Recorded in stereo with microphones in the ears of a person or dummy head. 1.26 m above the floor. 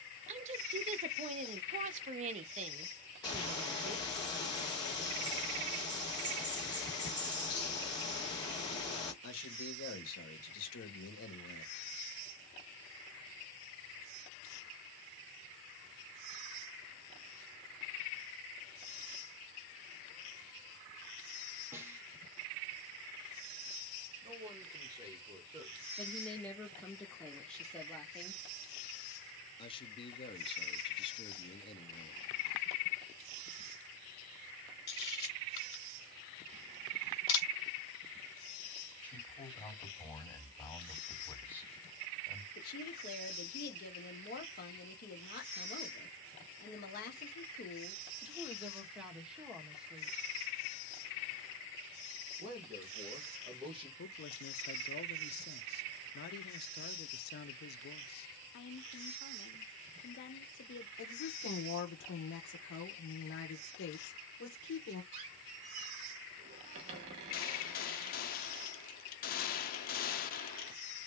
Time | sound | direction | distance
0.3 | a woman speaking | 35° right (ahead or behind) | 0.6 m
3.2 | a bird | 25° left (ahead or behind) | 1.9 m
9.2 | a man speaking | 75° left (ahead or behind) | 1.2 m
21.7 | a snare drum | 10° right (ahead or behind) | 1.0 m
24.2 | a man speaking | 20° right (ahead or behind) | 1.1 m
26.0 | a woman speaking | 5° left (ahead or behind) | 0.7 m
29.6 | a man speaking | 30° left (ahead or behind) | 0.8 m
34.9 | a camera shutter | 50° left (ahead or behind) | 1.7 m
39.0 | a man speaking | 10° left (ahead or behind) | 2.5 m
42.5 | a woman speaking | 50° left (ahead or behind) | 1.3 m
48.2 | a woman speaking | 5° right (ahead or behind) | 1.3 m
52.4 | a man speaking | 25° right (ahead or behind) | 1.4 m
54.0 | a man speaking | 50° left (ahead or behind) | 0.6 m
58.5 | a woman speaking | 55° left (ahead or behind) | 0.6 m
61.0 | a woman speaking | 70° left (ahead or behind) | 1.0 m
65.1 | a squeak | 35° right (ahead or behind) | 0.8 m
67.3 | a gunshot | 45° left (ahead or behind) | 0.7 m